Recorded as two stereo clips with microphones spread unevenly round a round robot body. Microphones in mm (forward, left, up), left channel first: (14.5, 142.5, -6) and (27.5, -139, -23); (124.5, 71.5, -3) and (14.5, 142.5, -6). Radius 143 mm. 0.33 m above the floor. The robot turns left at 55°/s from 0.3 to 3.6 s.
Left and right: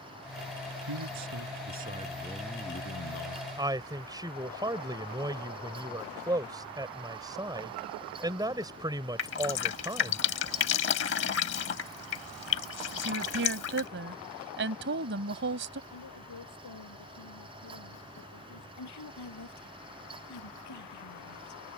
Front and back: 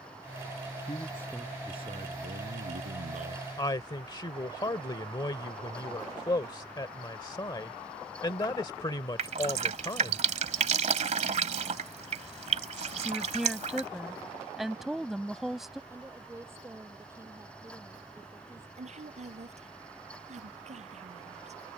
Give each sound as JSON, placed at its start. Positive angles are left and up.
{"t": 0.9, "sound": "a man speaking", "azimuth_deg": -95}
{"t": 3.6, "sound": "a woman speaking", "azimuth_deg": -25}
{"t": 9.2, "sound": "dripping", "azimuth_deg": 140}
{"t": 13.1, "sound": "a woman speaking", "azimuth_deg": -125}
{"t": 15.9, "sound": "a woman speaking", "azimuth_deg": 75}
{"t": 18.8, "sound": "a woman speaking", "azimuth_deg": 120}